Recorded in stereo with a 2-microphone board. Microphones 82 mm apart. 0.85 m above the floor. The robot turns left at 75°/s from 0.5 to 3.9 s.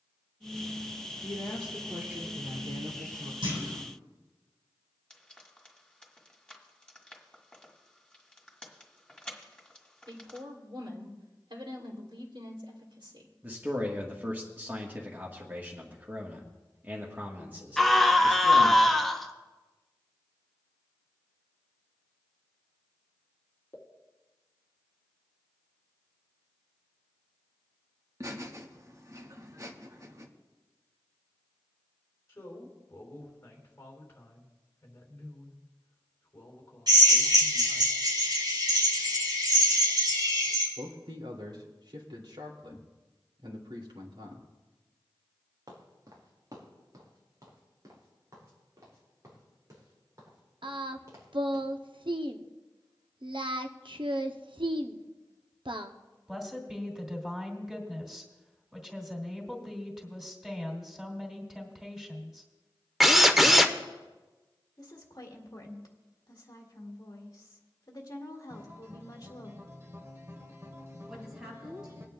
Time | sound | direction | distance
1.2 | a woman speaking | 45° left | 2.5 m
3.4 | a clunk | 75° right (ahead or behind) | 4.5 m
5.1 | frying | 10° left (ahead or behind) | 1.6 m
10.1 | a woman speaking | 75° right (ahead or behind) | 2.5 m
13.4 | a man speaking | 20° right (ahead or behind) | 1.2 m
17.8 | a scream | centre (ahead or behind) | 1.1 m
23.7 | a pop | 25° left (ahead or behind) | 2 m
28.2 | laughter | 40° right (ahead or behind) | 1.3 m
32.3 | a man speaking | 30° left (ahead or behind) | 3.5 m
36.9 | a drill | 55° right (ahead or behind) | 3.5 m
40.8 | a man speaking | 70° right (ahead or behind) | 2 m
45.7 | footsteps | 45° right (ahead or behind) | 4 m
50.6 | singing | 70° right (ahead or behind) | 0.6 m
56.3 | a woman speaking | 5° right (ahead or behind) | 2.5 m
63.0 | a drill | centre (ahead or behind) | 0.7 m
64.8 | a woman speaking | 45° left (ahead or behind) | 2.0 m
68.5 | a guitar | 30° right (ahead or behind) | 1.2 m
71.1 | a woman speaking | 5° right (ahead or behind) | 5.5 m